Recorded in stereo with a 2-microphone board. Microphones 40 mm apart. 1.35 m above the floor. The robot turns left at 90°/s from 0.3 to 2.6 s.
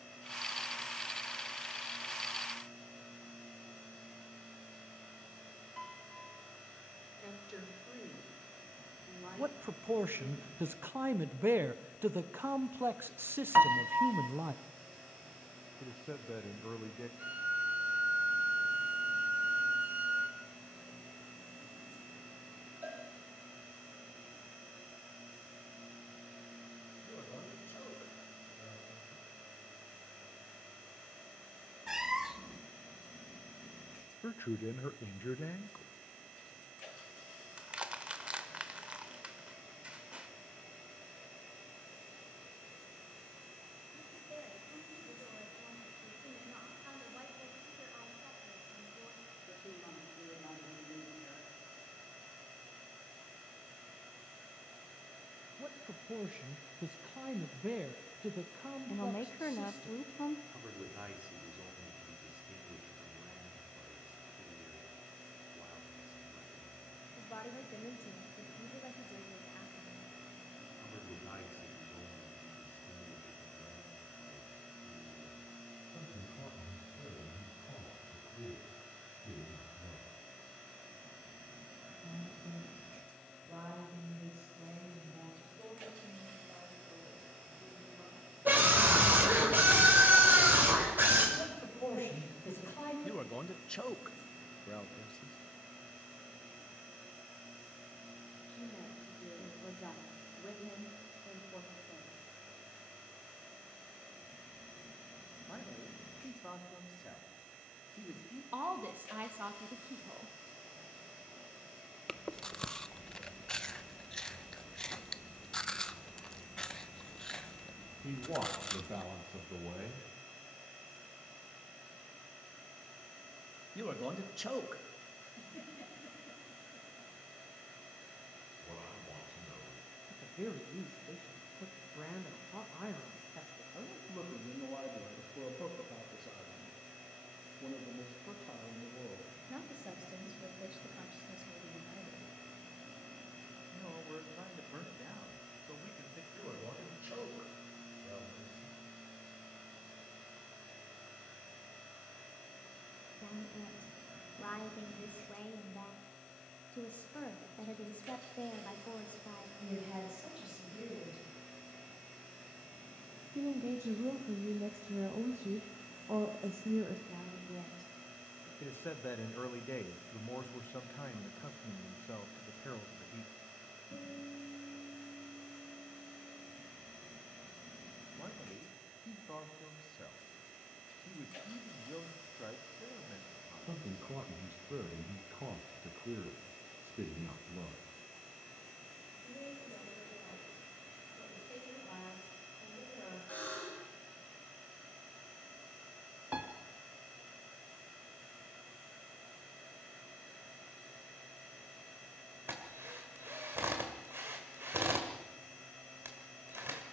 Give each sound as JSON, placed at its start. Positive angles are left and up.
{"t": 5.8, "sound": "a piano", "side_deg": 5, "distance_m": 2.0}
{"t": 7.2, "sound": "a woman speaking", "side_deg": 0, "distance_m": 4.0}
{"t": 9.4, "sound": "a man speaking", "side_deg": -65, "distance_m": 0.8}
{"t": 13.6, "sound": "a piano", "side_deg": -60, "distance_m": 0.9}
{"t": 15.8, "sound": "a man speaking", "side_deg": 5, "distance_m": 0.7}
{"t": 17.2, "sound": "a violin", "side_deg": -45, "distance_m": 1.4}
{"t": 22.8, "sound": "a cowbell", "side_deg": -45, "distance_m": 9.5}
{"t": 27.0, "sound": "a man speaking", "side_deg": 75, "distance_m": 6.5}
{"t": 31.9, "sound": "a cat meowing", "side_deg": -15, "distance_m": 0.8}
{"t": 34.2, "sound": "a man speaking", "side_deg": 70, "distance_m": 0.7}
{"t": 37.6, "sound": "crushing", "side_deg": -30, "distance_m": 1.1}
{"t": 43.9, "sound": "a woman speaking", "side_deg": -30, "distance_m": 5.5}
{"t": 49.5, "sound": "a man speaking", "side_deg": 65, "distance_m": 5.0}
{"t": 55.6, "sound": "a man speaking", "side_deg": -30, "distance_m": 0.9}
{"t": 58.9, "sound": "a woman speaking", "side_deg": 90, "distance_m": 0.8}
{"t": 60.5, "sound": "a man speaking", "side_deg": -35, "distance_m": 3.0}
{"t": 67.2, "sound": "a woman speaking", "side_deg": 80, "distance_m": 2.0}
{"t": 70.8, "sound": "a man speaking", "side_deg": 70, "distance_m": 4.5}
{"t": 75.9, "sound": "a man speaking", "side_deg": 75, "distance_m": 9.0}
{"t": 82.0, "sound": "a woman speaking", "side_deg": -40, "distance_m": 8.0}
{"t": 85.4, "sound": "a woman speaking", "side_deg": -10, "distance_m": 8.0}
{"t": 88.5, "sound": "a scream", "side_deg": -55, "distance_m": 6.0}
{"t": 91.3, "sound": "a man speaking", "side_deg": 85, "distance_m": 7.5}
{"t": 93.0, "sound": "a man speaking", "side_deg": 20, "distance_m": 0.9}
{"t": 98.5, "sound": "a woman speaking", "side_deg": 35, "distance_m": 3.5}
{"t": 105.5, "sound": "a man speaking", "side_deg": 5, "distance_m": 2.5}
{"t": 108.5, "sound": "a woman speaking", "side_deg": -50, "distance_m": 1.6}
{"t": 112.1, "sound": "chewing", "side_deg": 15, "distance_m": 0.7}
{"t": 118.0, "sound": "a man speaking", "side_deg": -50, "distance_m": 1.9}
{"t": 123.8, "sound": "a man speaking", "side_deg": -5, "distance_m": 1.8}
{"t": 125.2, "sound": "a giggle", "side_deg": 75, "distance_m": 9.0}
{"t": 128.6, "sound": "a man speaking", "side_deg": -30, "distance_m": 7.5}
{"t": 130.1, "sound": "a woman speaking", "side_deg": 5, "distance_m": 1.6}
{"t": 133.7, "sound": "a man speaking", "side_deg": 5, "distance_m": 2.0}
{"t": 139.5, "sound": "a woman speaking", "side_deg": -30, "distance_m": 3.0}
{"t": 143.7, "sound": "a man speaking", "side_deg": -35, "distance_m": 2.0}
{"t": 146.3, "sound": "a man speaking", "side_deg": -55, "distance_m": 6.5}
{"t": 153.2, "sound": "a woman speaking", "side_deg": 40, "distance_m": 2.5}
{"t": 159.6, "sound": "a woman speaking", "side_deg": -20, "distance_m": 8.5}
{"t": 163.3, "sound": "a woman speaking", "side_deg": -90, "distance_m": 1.2}
{"t": 167.1, "sound": "a woman speaking", "side_deg": 0, "distance_m": 3.0}
{"t": 168.6, "sound": "a man speaking", "side_deg": 60, "distance_m": 1.2}
{"t": 173.9, "sound": "a guitar", "side_deg": 80, "distance_m": 5.5}
{"t": 178.2, "sound": "a man speaking", "side_deg": 5, "distance_m": 1.9}
{"t": 183.7, "sound": "a man speaking", "side_deg": -65, "distance_m": 1.3}
{"t": 189.2, "sound": "a woman speaking", "side_deg": 80, "distance_m": 7.0}
{"t": 193.3, "sound": "a buzzer", "side_deg": 45, "distance_m": 10.0}
{"t": 196.3, "sound": "a piano", "side_deg": -45, "distance_m": 1.9}
{"t": 202.5, "sound": "a drill", "side_deg": -75, "distance_m": 2.5}